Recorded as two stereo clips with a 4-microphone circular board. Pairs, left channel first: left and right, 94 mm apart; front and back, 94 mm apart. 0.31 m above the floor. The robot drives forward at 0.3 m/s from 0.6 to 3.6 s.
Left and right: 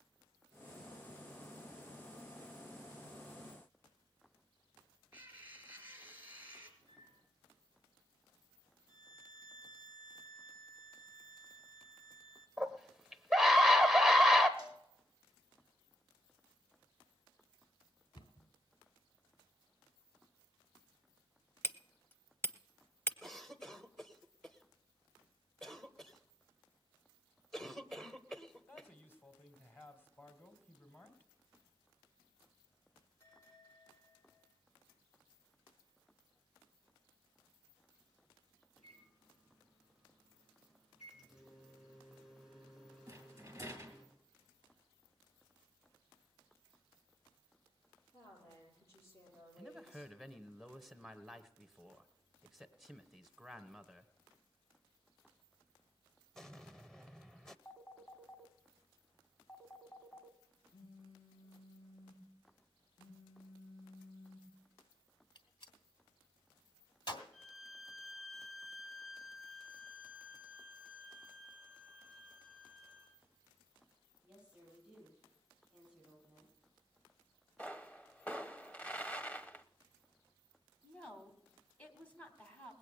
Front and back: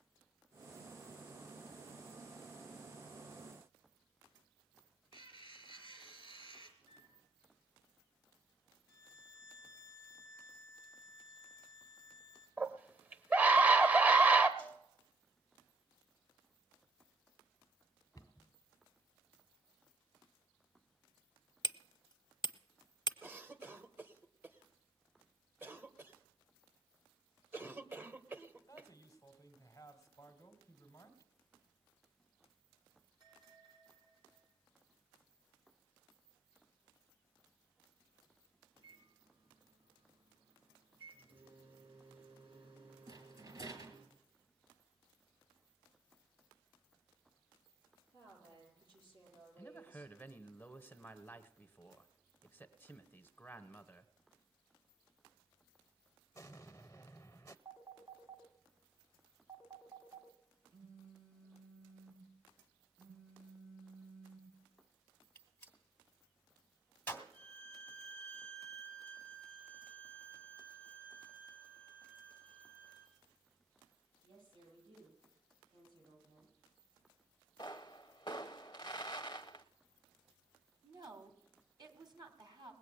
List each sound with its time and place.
5.1 s cutlery clinking: 160° right, 3 m
6.8 s a microwave: 160° left, 8 m
8.9 s a violin: 60° left, 1.9 m
12.6 s a scream: 165° right, 0.9 m
14.6 s a cowbell: 75° left, 0.7 m
18.1 s a cupboard door: 55° left, 1.6 m
21.6 s hammering: 25° left, 0.5 m
23.2 s a cough: 170° left, 1.1 m
28.7 s a man speaking: 35° left, 1.8 m
33.2 s a bell: 150° left, 7.5 m
38.8 s a microwave: 175° right, 3 m
43.1 s a rattle: 150° right, 2.5 m
48.1 s a woman speaking: 150° left, 8.5 m
49.6 s a woman speaking: 10° right, 0.9 m
56.4 s an explosion: 10° left, 0.6 m
57.6 s a phone ringing: 155° left, 1.1 m
60.7 s a phone buzzing: 130° left, 7 m
65.3 s a gunshot: 70° left, 2 m
67.3 s a violin: 175° left, 6.5 m
74.2 s a woman speaking: 170° right, 10 m
77.6 s a pop: 15° left, 0.7 m
80.8 s a woman speaking: 160° left, 2.5 m